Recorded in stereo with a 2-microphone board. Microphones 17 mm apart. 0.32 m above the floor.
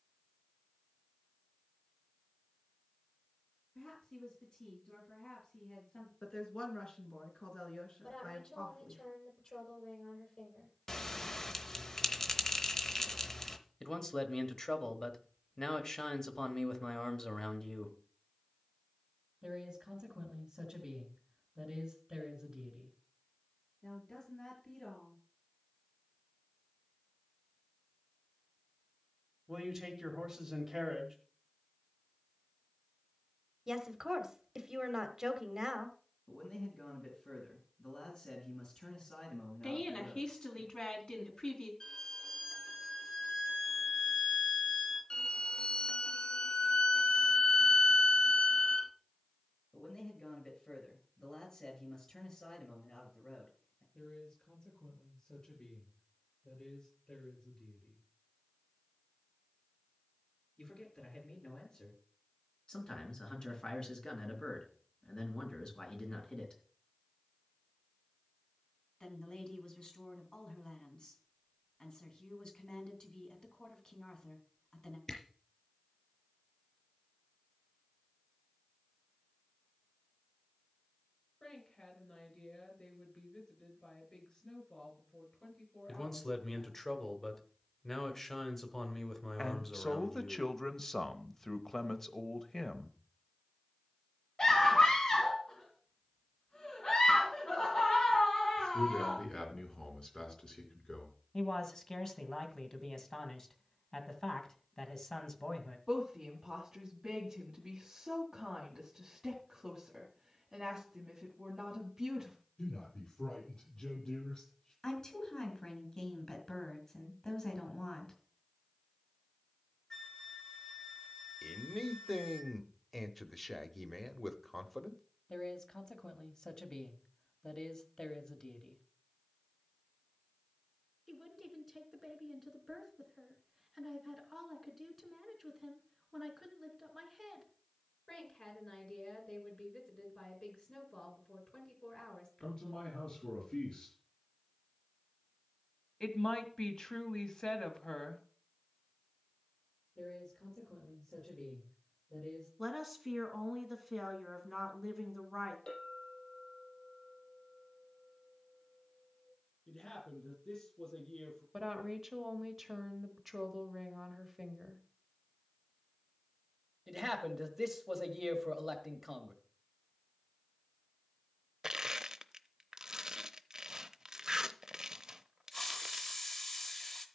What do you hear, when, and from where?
3.8 s a woman speaking: 65° left (ahead or behind), 5 m
6.2 s a woman speaking: 75° left (ahead or behind), 3.5 m
8.0 s a woman speaking: 55° left (ahead or behind), 9.5 m
10.9 s a bell: 35° left (ahead or behind), 0.9 m
13.8 s a man speaking: 35° left (ahead or behind), 1.4 m
19.4 s a man speaking: 35° right (ahead or behind), 3 m
23.8 s a woman speaking: 65° left (ahead or behind), 4.5 m
29.5 s a man speaking: 15° right (ahead or behind), 1.7 m
33.7 s a woman speaking: 30° right (ahead or behind), 1.5 m
36.3 s a man speaking: 55° left (ahead or behind), 3 m
39.6 s a woman speaking: 60° left (ahead or behind), 4 m
41.8 s a violin: 65° left (ahead or behind), 4.5 m
45.1 s a violin: 60° left (ahead or behind), 1.0 m
49.7 s a man speaking: 50° left (ahead or behind), 7 m
53.9 s a man speaking: 55° left (ahead or behind), 6.5 m
60.6 s a man speaking: 60° left (ahead or behind), 6.5 m
62.7 s a man speaking: 70° left (ahead or behind), 3.5 m
69.0 s a woman speaking: 65° left (ahead or behind), 3 m
75.1 s a camera shutter: 30° left (ahead or behind), 4 m
81.4 s a woman speaking: 50° left (ahead or behind), 5.5 m
85.9 s a man speaking: 20° left (ahead or behind), 1.7 m
89.4 s a man speaking: 30° left (ahead or behind), 1.1 m
94.4 s a scream: 65° left (ahead or behind), 2.5 m
98.6 s a man speaking: 70° left (ahead or behind), 3.5 m
101.3 s a man speaking: 40° left (ahead or behind), 1.9 m
105.9 s a woman speaking: 10° right (ahead or behind), 2.5 m
112.6 s a man speaking: 60° left (ahead or behind), 8.5 m
114.8 s a woman speaking: 40° left (ahead or behind), 4.5 m
119.9 s a flute: 40° left (ahead or behind), 2.0 m
121.4 s a man speaking: 5° left (ahead or behind), 0.9 m
125.3 s a man speaking: 45° left (ahead or behind), 1.5 m
131.1 s a woman speaking: 10° left (ahead or behind), 3 m
138.1 s a woman speaking: 75° left (ahead or behind), 4 m
142.4 s a man speaking: 70° left (ahead or behind), 6.5 m
146.0 s a woman speaking: 55° left (ahead or behind), 1.8 m
149.9 s a man speaking: 60° left (ahead or behind), 6.5 m
152.6 s a woman speaking: 10° left (ahead or behind), 2.5 m
155.7 s a clink: 50° left (ahead or behind), 6.5 m
159.7 s a man speaking: 40° left (ahead or behind), 7 m
161.5 s a woman speaking: 5° right (ahead or behind), 1.4 m
166.9 s a man speaking: 5° right (ahead or behind), 1.7 m
171.6 s crushing: 40° right (ahead or behind), 0.6 m
175.5 s a hiss: 25° left (ahead or behind), 1.2 m